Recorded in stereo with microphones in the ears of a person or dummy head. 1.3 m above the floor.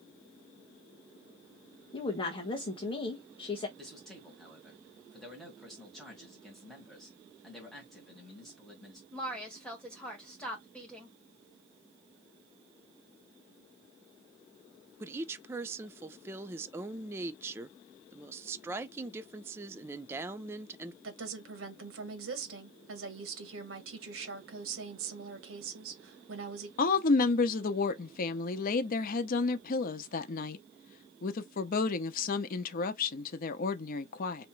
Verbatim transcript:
You would not have listened to me, she said. This was tabled, however, for there were no personal charges against the members, and they were active in the municipal administration. Marius felt his heart stop beating. Would each person fulfill his own nature, the most striking differences in endowment and... That doesn't prevent them from existing, as I used to hear my teacher Charcot say in similar cases when I was... All the members of the Wharton family laid their heads on their pillows that night, with a foreboding of some interruption to their ordinary quiet.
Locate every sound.
1.9 s a woman speaking: 30° left (ahead or behind), 1.2 m
3.8 s a man speaking: 5° left (ahead or behind), 2.0 m
9.1 s a woman speaking: 5° left (ahead or behind), 1.8 m
15.0 s a woman speaking: 15° right (ahead or behind), 0.6 m
21.0 s a woman speaking: 75° right (ahead or behind), 1.6 m
26.8 s a woman speaking: 50° left (ahead or behind), 0.7 m